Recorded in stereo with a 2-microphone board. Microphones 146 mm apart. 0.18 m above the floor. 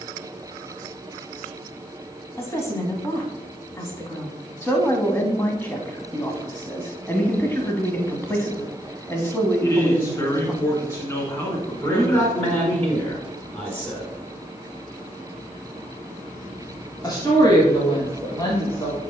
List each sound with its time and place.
2.4 s a woman speaking: 20° left (ahead or behind), 1.3 m
4.6 s a man speaking: 15° left (ahead or behind), 1.0 m
9.6 s a man speaking: 20° left (ahead or behind), 1.8 m
11.8 s a man speaking: 15° left (ahead or behind), 2.5 m
17.0 s a woman speaking: 25° left (ahead or behind), 1.3 m